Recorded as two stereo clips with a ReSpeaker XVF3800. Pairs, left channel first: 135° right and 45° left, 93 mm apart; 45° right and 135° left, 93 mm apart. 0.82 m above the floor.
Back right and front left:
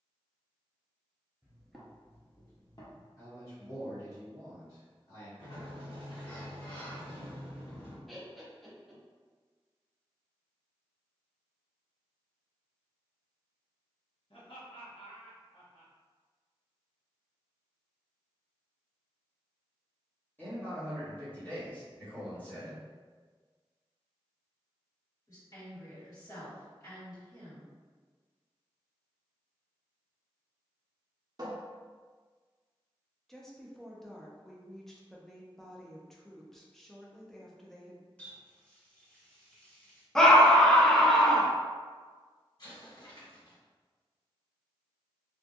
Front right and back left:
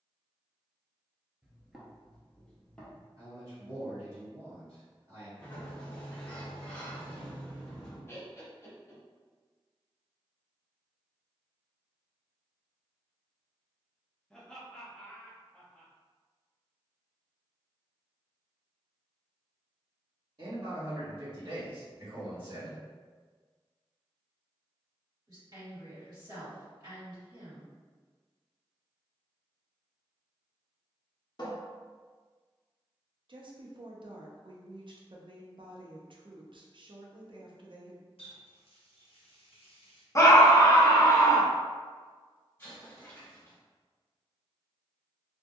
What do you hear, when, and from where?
1.4 s footsteps: 75° left, 0.8 m; by 3.1 s 115° right, 1.3 m
3.2 s a man speaking: 175° right, 1.8 m
5.4 s a sliding door: 115° right, 1.3 m
8.1 s laughter: 50° right, 0.8 m
14.3 s laughter: 130° right, 0.8 m
20.4 s a man speaking: 155° left, 1.6 m
25.3 s a woman speaking: straight behind, 1.8 m
31.4 s a cupboard door: straight ahead, 0.6 m
33.3 s a woman speaking: 140° left, 0.5 m
38.2 s a running tap: 60° right, 0.7 m
40.1 s a scream: 55° right, 0.5 m
42.6 s an explosion: 105° right, 1.8 m